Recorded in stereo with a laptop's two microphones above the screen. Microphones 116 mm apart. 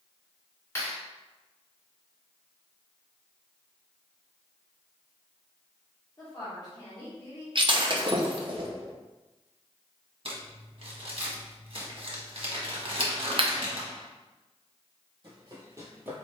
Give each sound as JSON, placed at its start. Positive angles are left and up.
{"t": 0.8, "sound": "a clap", "side_deg": 20, "distance_m": 1.9}
{"t": 6.2, "sound": "a woman speaking", "side_deg": 35, "distance_m": 1.0}
{"t": 7.5, "sound": "breaking glass", "side_deg": -45, "distance_m": 0.5}
{"t": 10.2, "sound": "crumpling", "side_deg": -50, "distance_m": 1.2}
{"t": 13.4, "sound": "a clap", "side_deg": -50, "distance_m": 0.5}
{"t": 15.2, "sound": "running footsteps", "side_deg": -40, "distance_m": 1.4}